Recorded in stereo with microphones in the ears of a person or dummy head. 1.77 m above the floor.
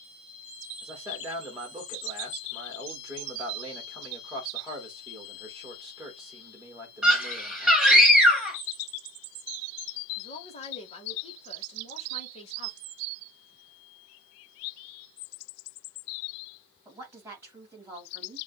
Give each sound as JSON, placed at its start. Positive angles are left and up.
{"t": 0.8, "sound": "a man speaking", "side_deg": -5, "distance_m": 1.3}
{"t": 7.0, "sound": "a scream", "side_deg": 0, "distance_m": 1.7}
{"t": 10.2, "sound": "a woman speaking", "side_deg": 35, "distance_m": 1.2}
{"t": 16.9, "sound": "a woman speaking", "side_deg": -15, "distance_m": 1.4}